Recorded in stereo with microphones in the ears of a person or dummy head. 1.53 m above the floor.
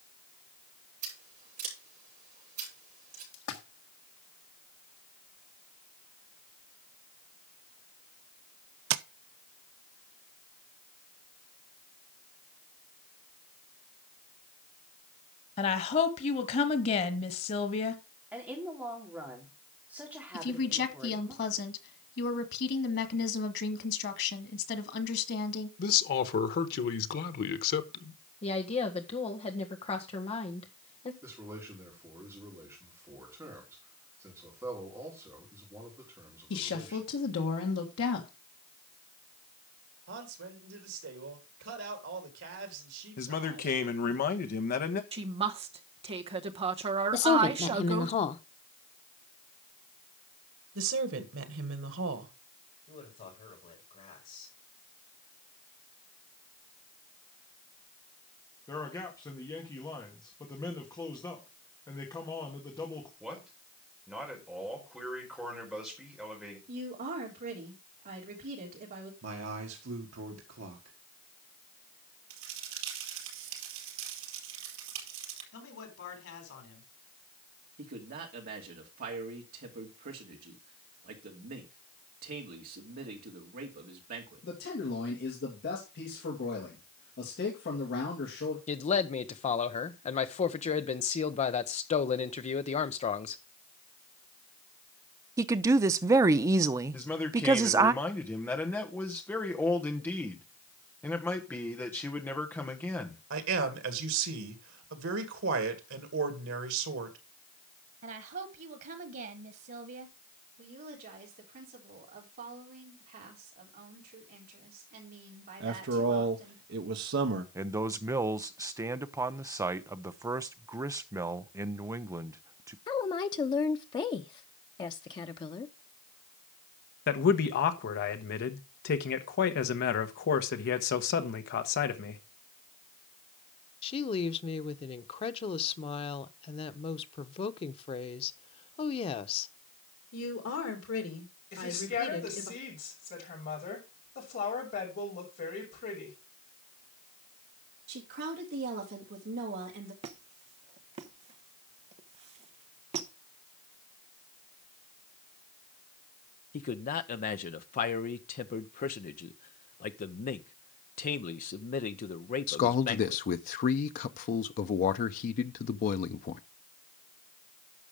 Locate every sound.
1.0 s scissors: 50° right (ahead or behind), 6 m
3.3 s a splash: 65° left (ahead or behind), 1.8 m
8.9 s tapping: 85° right, 0.5 m
15.6 s a woman speaking: 35° left (ahead or behind), 1.0 m
18.3 s a woman speaking: 10° right (ahead or behind), 4 m
20.3 s a woman speaking: 65° left (ahead or behind), 1.9 m
25.8 s a man speaking: 55° left (ahead or behind), 1.1 m
28.4 s a woman speaking: 30° left (ahead or behind), 1.7 m
31.2 s a man speaking: 15° right (ahead or behind), 5 m
36.5 s a woman speaking: 80° left, 1.6 m
40.1 s a man speaking: 85° right, 3 m
43.2 s a man speaking: 55° left (ahead or behind), 1.3 m
45.1 s a woman speaking: 35° right (ahead or behind), 1.1 m
47.1 s a woman speaking: 35° left (ahead or behind), 0.8 m
50.8 s a woman speaking: 75° right (ahead or behind), 1.7 m
52.9 s a man speaking: 40° left (ahead or behind), 6.5 m
58.7 s a man speaking: 20° left (ahead or behind), 1.8 m
63.2 s a man speaking: 5° right (ahead or behind), 4.5 m
66.7 s a woman speaking: 50° right (ahead or behind), 3.5 m
69.2 s a man speaking: 80° right, 1.7 m
72.3 s a crack: 85° right, 4.5 m
75.5 s a man speaking: 80° left, 4 m
77.8 s a man speaking: 55° right (ahead or behind), 2.5 m
84.4 s a man speaking: 60° left (ahead or behind), 2.5 m
88.7 s a man speaking: 35° left (ahead or behind), 0.9 m
95.4 s a woman speaking: 20° right (ahead or behind), 0.6 m
96.9 s a man speaking: 10° left (ahead or behind), 1.7 m
103.3 s a man speaking: 85° right, 2 m
108.0 s a woman speaking: 60° right (ahead or behind), 1.3 m
110.6 s a woman speaking: 50° right (ahead or behind), 4 m
115.6 s a man speaking: 70° right (ahead or behind), 1.0 m
117.5 s a man speaking: 20° right (ahead or behind), 0.7 m
122.9 s a woman speaking: 25° left (ahead or behind), 0.6 m
127.1 s a man speaking: 60° left (ahead or behind), 1.2 m
133.8 s a woman speaking: 30° left (ahead or behind), 0.8 m
140.1 s a woman speaking: 85° left, 2.5 m
141.5 s a woman speaking: 55° left (ahead or behind), 6.5 m
147.9 s a woman speaking: 60° right (ahead or behind), 3 m
150.0 s a squeak: 40° right (ahead or behind), 0.8 m
156.5 s a man speaking: 45° left (ahead or behind), 0.7 m
162.5 s a man speaking: 45° left (ahead or behind), 0.5 m